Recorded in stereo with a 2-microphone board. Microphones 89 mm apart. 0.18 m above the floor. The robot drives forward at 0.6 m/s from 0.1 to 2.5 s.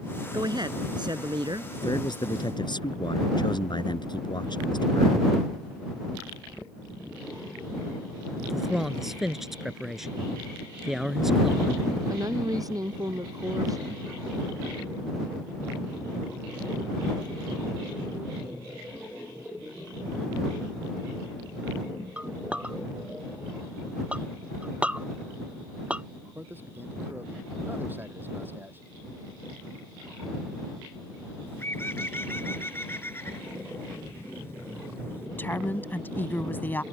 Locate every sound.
0.3 s a man speaking: 55° right (ahead or behind); by 1.7 s 60° right (ahead or behind)
1.7 s a man speaking: 55° left (ahead or behind); by 5.3 s 60° left (ahead or behind)
8.4 s a man speaking: 5° right (ahead or behind)
12.1 s a woman speaking: 45° right (ahead or behind)
22.2 s a clink: 15° right (ahead or behind)
26.4 s a man speaking: 25° right (ahead or behind)
31.5 s a bird: 30° left (ahead or behind)
35.4 s a woman speaking: 25° left (ahead or behind)